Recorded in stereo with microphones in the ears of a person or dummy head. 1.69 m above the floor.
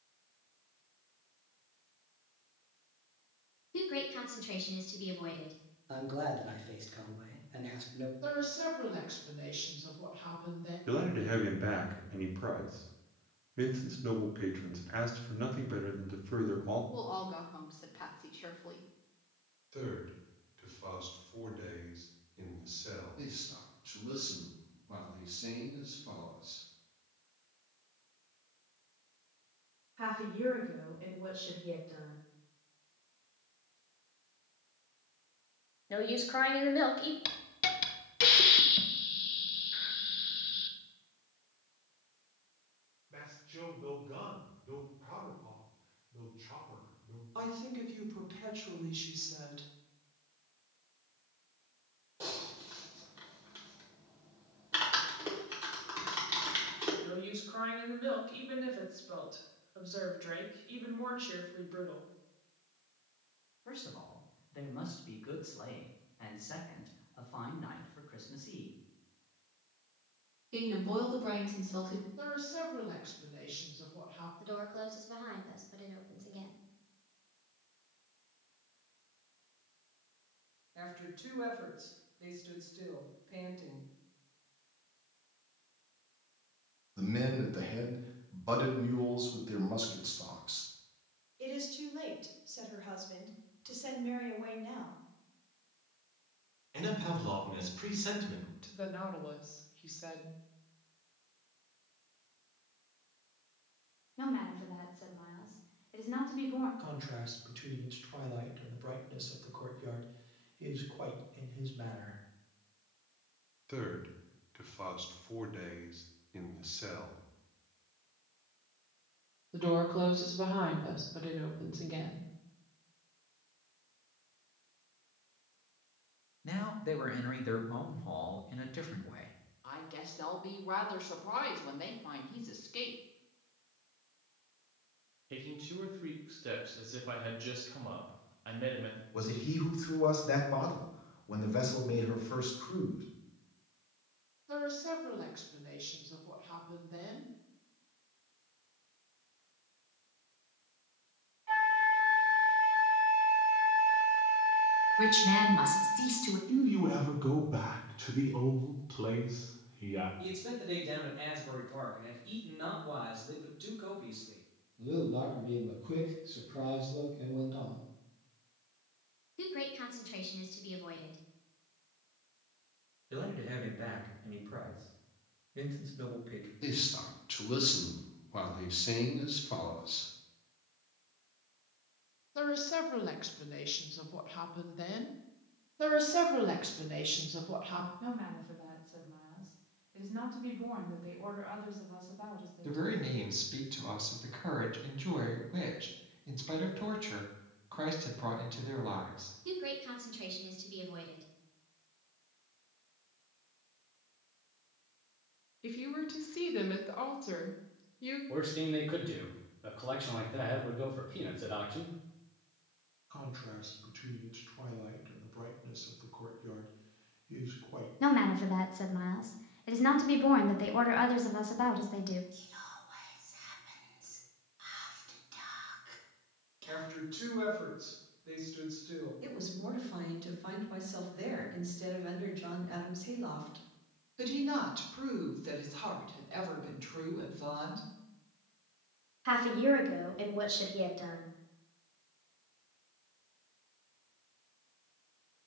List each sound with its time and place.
3.7 s a woman speaking: 60° left (ahead or behind), 0.8 m
5.9 s a man speaking: 35° right (ahead or behind), 1.1 m
8.2 s a woman speaking: 90° right, 1.3 m
10.9 s a man speaking: 50° right (ahead or behind), 0.8 m
16.9 s a woman speaking: 20° left (ahead or behind), 0.7 m
19.7 s a man speaking: 65° right (ahead or behind), 2.0 m
23.2 s a man speaking: 55° right (ahead or behind), 2.5 m
30.0 s a woman speaking: 70° right (ahead or behind), 1.7 m
35.9 s a woman speaking: 20° left (ahead or behind), 0.7 m
37.2 s a hiss: 50° left (ahead or behind), 0.5 m
43.1 s a man speaking: 50° right (ahead or behind), 1.5 m
47.4 s a woman speaking: 55° right (ahead or behind), 1.4 m
52.2 s typing on a keyboard: 15° right (ahead or behind), 1.0 m
57.0 s a woman speaking: 70° right (ahead or behind), 1.5 m
63.6 s a man speaking: 55° left (ahead or behind), 1.0 m
70.5 s a woman speaking: 85° right, 2.5 m
72.2 s a woman speaking: 70° right (ahead or behind), 1.8 m
74.4 s a woman speaking: 75° right (ahead or behind), 2 m
80.8 s a woman speaking: 75° right (ahead or behind), 2 m
87.0 s a man speaking: 20° right (ahead or behind), 1.1 m
91.4 s a woman speaking: 65° right (ahead or behind), 2.5 m
96.7 s a man speaking: 60° right (ahead or behind), 1.7 m
98.6 s a woman speaking: 10° left (ahead or behind), 0.8 m
104.2 s a woman speaking: 30° left (ahead or behind), 1.0 m
106.8 s a man speaking: 60° right (ahead or behind), 1.4 m
113.7 s a man speaking: 5° right (ahead or behind), 0.8 m
119.5 s a woman speaking: 25° right (ahead or behind), 0.7 m
126.4 s a man speaking: 60° left (ahead or behind), 0.6 m
129.6 s a woman speaking: 55° left (ahead or behind), 0.9 m
135.3 s a man speaking: 45° right (ahead or behind), 0.6 m
139.1 s a man speaking: 60° left (ahead or behind), 1.0 m
144.5 s a woman speaking: 60° right (ahead or behind), 1.2 m
151.5 s a flute: 35° right (ahead or behind), 1.5 m
155.0 s a woman speaking: 55° left (ahead or behind), 0.9 m
156.5 s a man speaking: 20° right (ahead or behind), 0.8 m
160.2 s a man speaking: 55° right (ahead or behind), 1.5 m
164.8 s a man speaking: 50° right (ahead or behind), 1.9 m
169.4 s a woman speaking: 55° left (ahead or behind), 0.8 m
173.1 s a man speaking: 50° right (ahead or behind), 1.7 m
176.6 s a man speaking: 35° left (ahead or behind), 0.8 m
182.3 s a woman speaking: 60° left (ahead or behind), 0.6 m
185.8 s a woman speaking: 30° right (ahead or behind), 0.6 m
188.0 s a woman speaking: 70° right (ahead or behind), 1.3 m
192.6 s a man speaking: 25° right (ahead or behind), 1.3 m
199.4 s a woman speaking: 75° right (ahead or behind), 1.4 m
205.6 s a woman speaking: 30° left (ahead or behind), 0.6 m
208.3 s a man speaking: 20° right (ahead or behind), 0.8 m
213.1 s a man speaking: 65° right (ahead or behind), 1.8 m
218.0 s a woman speaking: 60° left (ahead or behind), 0.6 m
222.3 s whispering: 65° right (ahead or behind), 1.2 m
226.7 s a woman speaking: 85° right, 1.9 m
229.2 s a woman speaking: 85° right, 2 m
234.2 s a woman speaking: 65° right (ahead or behind), 2.0 m
239.2 s a woman speaking: 85° right, 1.3 m